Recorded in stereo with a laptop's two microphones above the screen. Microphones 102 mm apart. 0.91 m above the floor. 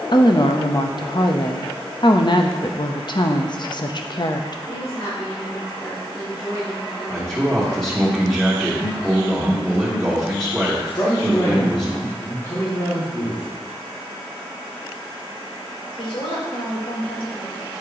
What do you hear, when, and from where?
0.1 s a woman speaking: 50° left (ahead or behind), 0.7 m
4.7 s a woman speaking: 60° left (ahead or behind), 3.5 m
7.1 s a man speaking: centre (ahead or behind), 2.5 m
10.9 s a man speaking: 45° left (ahead or behind), 2.0 m
16.0 s a woman speaking: 65° left (ahead or behind), 3 m